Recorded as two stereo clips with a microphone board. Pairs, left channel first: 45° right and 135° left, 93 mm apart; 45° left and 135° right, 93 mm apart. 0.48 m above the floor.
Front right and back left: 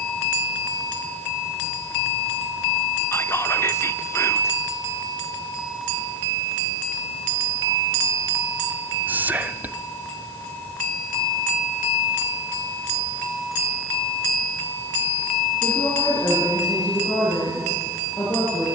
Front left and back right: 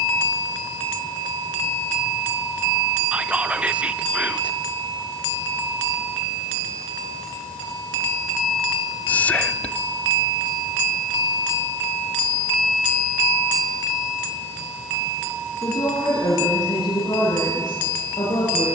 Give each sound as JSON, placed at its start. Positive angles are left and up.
{"t": 3.1, "sound": "whispering", "azimuth_deg": -70, "distance_m": 0.7}
{"t": 9.1, "sound": "whispering", "azimuth_deg": 95, "distance_m": 0.8}
{"t": 15.6, "sound": "a woman speaking", "azimuth_deg": 5, "distance_m": 8.5}